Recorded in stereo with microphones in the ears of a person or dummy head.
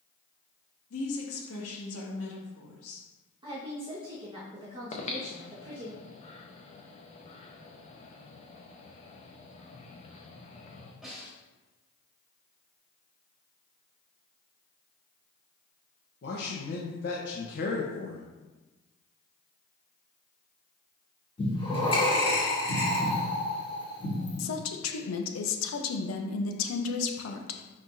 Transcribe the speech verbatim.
These expressions are metaphors. I have been so taken up with the contemplation of the pretty... Why should men fetch and carry for him? Such a treatment is touching them in the tenderest part.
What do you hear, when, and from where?
0.9 s a woman speaking: 85° left, 2.5 m
3.4 s a woman speaking: 25° right (ahead or behind), 1.8 m
4.9 s breathing: 40° left (ahead or behind), 1.1 m
11.0 s a snare drum: 5° right (ahead or behind), 3 m
16.2 s a man speaking: 60° left (ahead or behind), 1.3 m
21.4 s breathing: 30° left (ahead or behind), 2 m
24.4 s a woman speaking: 80° left, 1.0 m